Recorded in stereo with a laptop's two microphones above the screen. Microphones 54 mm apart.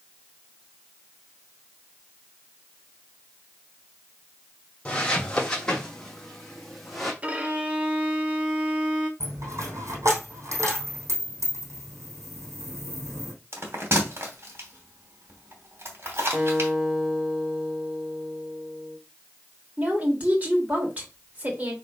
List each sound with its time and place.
4.8 s footsteps: 20° left (ahead or behind), 2.5 m; by 7.1 s 5° left (ahead or behind), 3 m
7.2 s a violin: 25° right (ahead or behind), 1.2 m
9.2 s a dropped coin: 65° right (ahead or behind), 3 m
13.5 s a bell: 50° right (ahead or behind), 2.5 m
16.3 s a guitar: 15° right (ahead or behind), 1.9 m
19.8 s a woman speaking: 25° right (ahead or behind), 3 m